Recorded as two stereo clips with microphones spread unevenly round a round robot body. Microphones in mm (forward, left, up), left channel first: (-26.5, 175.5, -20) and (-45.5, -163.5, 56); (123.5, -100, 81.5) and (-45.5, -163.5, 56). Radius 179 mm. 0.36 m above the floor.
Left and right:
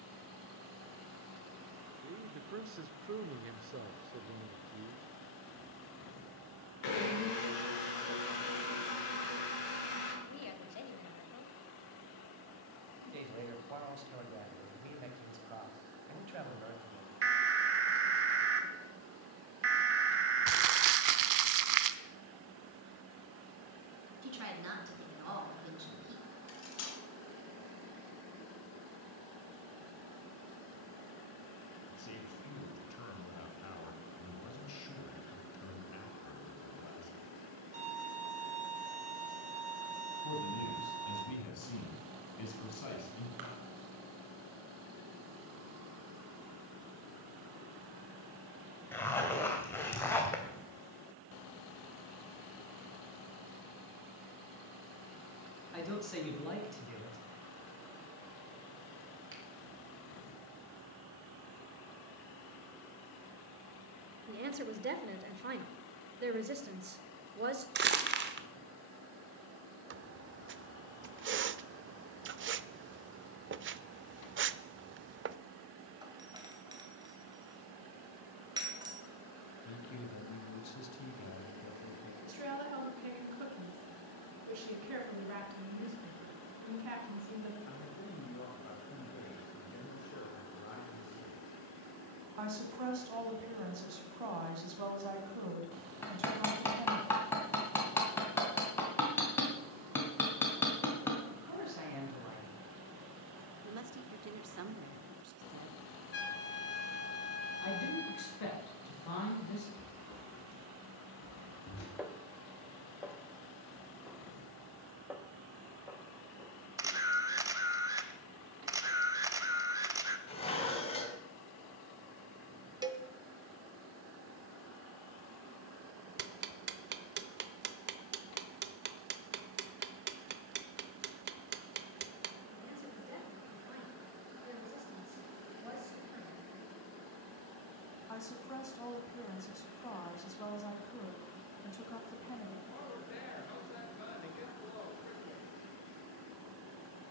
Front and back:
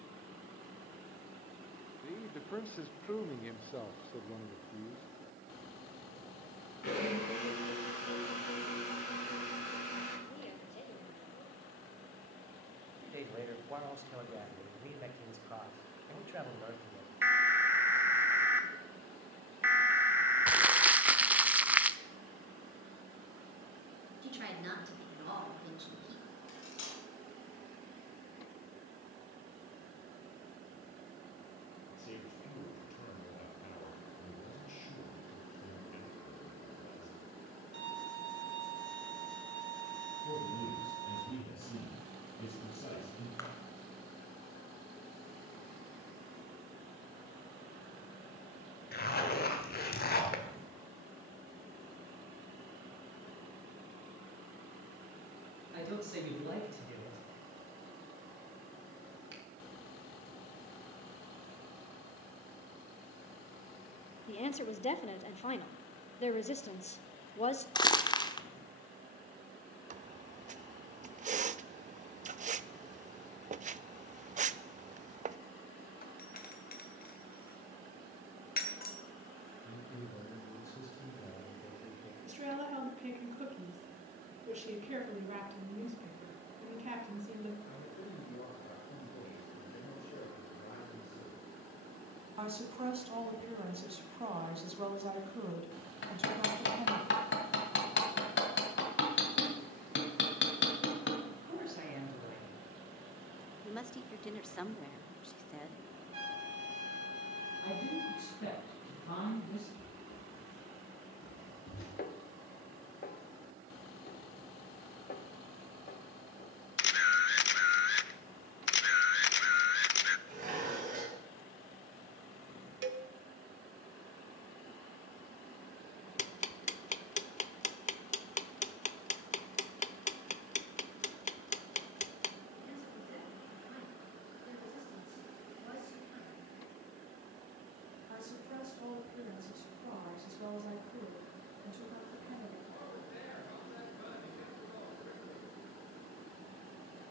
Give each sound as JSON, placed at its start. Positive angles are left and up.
{"t": 2.0, "sound": "a man speaking", "azimuth_deg": -70, "distance_m": 0.8}
{"t": 6.8, "sound": "a blender", "azimuth_deg": 75, "distance_m": 5.0}
{"t": 10.2, "sound": "a woman speaking", "azimuth_deg": 75, "distance_m": 1.8}
{"t": 13.0, "sound": "a man speaking", "azimuth_deg": -85, "distance_m": 2.5}
{"t": 17.2, "sound": "an alarm", "azimuth_deg": -115, "distance_m": 1.7}
{"t": 20.5, "sound": "crumpling", "azimuth_deg": -90, "distance_m": 0.8}
{"t": 24.2, "sound": "a woman speaking", "azimuth_deg": -140, "distance_m": 4.5}
{"t": 26.5, "sound": "cutlery clinking", "azimuth_deg": 40, "distance_m": 3.0}
{"t": 31.9, "sound": "a man speaking", "azimuth_deg": 70, "distance_m": 1.9}
{"t": 37.7, "sound": "a violin", "azimuth_deg": -165, "distance_m": 2.0}
{"t": 40.2, "sound": "a man speaking", "azimuth_deg": 90, "distance_m": 3.0}
{"t": 43.4, "sound": "a splash", "azimuth_deg": -55, "distance_m": 3.0}
{"t": 48.9, "sound": "a zipper", "azimuth_deg": 15, "distance_m": 2.0}
{"t": 55.7, "sound": "a man speaking", "azimuth_deg": 175, "distance_m": 5.0}
{"t": 59.3, "sound": "a finger snap", "azimuth_deg": -155, "distance_m": 4.5}
{"t": 64.3, "sound": "a woman speaking", "azimuth_deg": -30, "distance_m": 1.1}
{"t": 67.8, "sound": "crumpling", "azimuth_deg": -40, "distance_m": 1.2}
{"t": 69.9, "sound": "a squeak", "azimuth_deg": -155, "distance_m": 0.5}
{"t": 76.0, "sound": "a doorbell", "azimuth_deg": -10, "distance_m": 1.9}
{"t": 79.7, "sound": "a man speaking", "azimuth_deg": 100, "distance_m": 2.0}
{"t": 82.2, "sound": "a woman speaking", "azimuth_deg": -110, "distance_m": 4.5}
{"t": 87.6, "sound": "a man speaking", "azimuth_deg": 50, "distance_m": 2.5}
{"t": 92.4, "sound": "a woman speaking", "azimuth_deg": -105, "distance_m": 3.5}
{"t": 96.0, "sound": "hammering", "azimuth_deg": 5, "distance_m": 2.5}
{"t": 101.2, "sound": "a man speaking", "azimuth_deg": -125, "distance_m": 3.5}
{"t": 103.6, "sound": "a woman speaking", "azimuth_deg": -75, "distance_m": 1.1}
{"t": 106.1, "sound": "a trumpet", "azimuth_deg": 140, "distance_m": 4.0}
{"t": 107.6, "sound": "a man speaking", "azimuth_deg": 65, "distance_m": 6.0}
{"t": 109.8, "sound": "footsteps", "azimuth_deg": 50, "distance_m": 6.5}
{"t": 112.0, "sound": "a snare drum", "azimuth_deg": 5, "distance_m": 0.8}
{"t": 116.8, "sound": "a camera shutter", "azimuth_deg": -5, "distance_m": 0.5}
{"t": 120.3, "sound": "dishes clattering", "azimuth_deg": 155, "distance_m": 2.0}
{"t": 122.8, "sound": "a cowbell", "azimuth_deg": -175, "distance_m": 0.9}
{"t": 126.2, "sound": "ticking", "azimuth_deg": -30, "distance_m": 0.8}
{"t": 132.5, "sound": "a woman speaking", "azimuth_deg": -175, "distance_m": 6.5}
{"t": 138.1, "sound": "a woman speaking", "azimuth_deg": 165, "distance_m": 2.5}
{"t": 142.7, "sound": "a woman speaking", "azimuth_deg": 60, "distance_m": 6.0}